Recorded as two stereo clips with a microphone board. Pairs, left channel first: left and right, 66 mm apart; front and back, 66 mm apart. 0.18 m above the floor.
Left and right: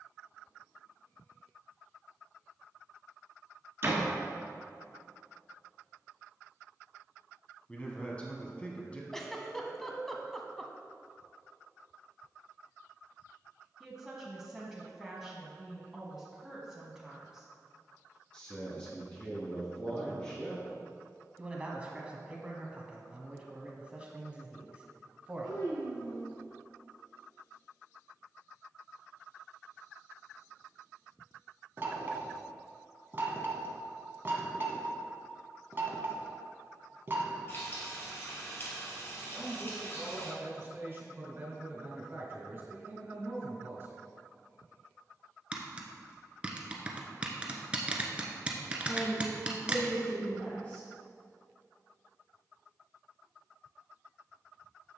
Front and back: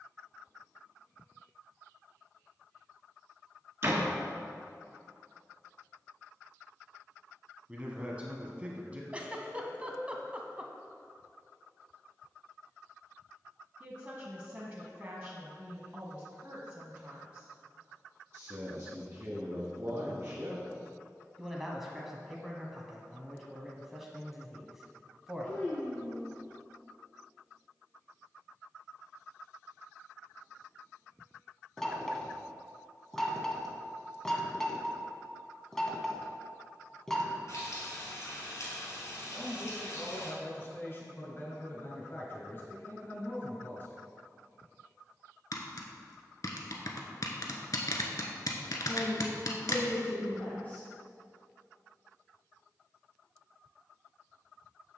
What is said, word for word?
We never had time to think of di He had such an eccentric fashion of being almost curt sometimes. Says he carried a flying ship. He went about with scraps of paper in her pocket, on which were written such things as these: For you. When Mister Crow had legislation for the benefit of manufacturers, it came with an moving policy. And what did it do next?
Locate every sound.
3.8 s a door slam: 140° right, 1.5 m
7.7 s a man speaking: 135° left, 1.1 m
9.1 s a giggle: 160° left, 0.7 m
13.8 s a woman speaking: 165° right, 1.3 m
18.3 s a man speaking: 145° left, 1.8 m
21.4 s a man speaking: 105° right, 1.0 m
25.4 s a child speaking: 60° left, 1.9 m
31.8 s knocking: 80° right, 1.1 m
37.5 s frying: 35° left, 2.0 m
39.3 s a man speaking: 45° right, 2.5 m
45.5 s tapping: 20° right, 0.9 m
48.9 s a woman speaking: 35° left, 1.6 m